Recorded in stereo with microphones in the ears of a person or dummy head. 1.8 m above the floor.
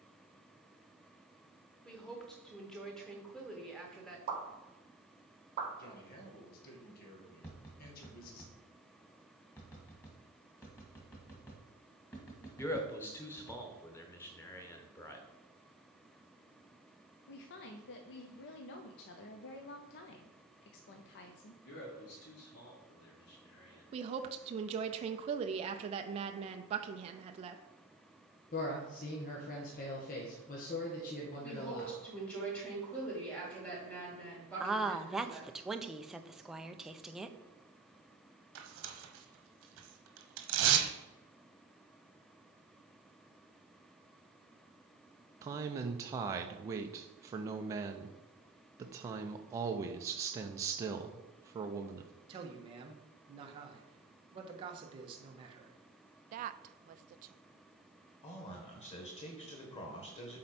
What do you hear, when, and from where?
1.9 s a woman speaking: 5° left (ahead or behind), 0.9 m
4.3 s a pop: 45° right (ahead or behind), 3 m
5.8 s a man speaking: 55° left (ahead or behind), 2 m
7.4 s tapping: 15° left (ahead or behind), 1.4 m
12.6 s a man speaking: 15° left (ahead or behind), 1.0 m
17.3 s a woman speaking: 60° left (ahead or behind), 0.6 m
21.6 s a man speaking: 75° left (ahead or behind), 3 m
23.9 s a woman speaking: 35° right (ahead or behind), 0.5 m
28.5 s a man speaking: 50° left (ahead or behind), 1.3 m
31.4 s a woman speaking: 5° left (ahead or behind), 3.5 m
34.6 s a woman speaking: centre (ahead or behind), 0.5 m
38.5 s tearing paper: 80° right, 1.2 m
45.4 s a man speaking: 20° right (ahead or behind), 0.5 m
52.3 s a man speaking: 25° right (ahead or behind), 1.2 m
56.3 s a woman speaking: 45° right (ahead or behind), 0.5 m
58.2 s a man speaking: 30° left (ahead or behind), 1.5 m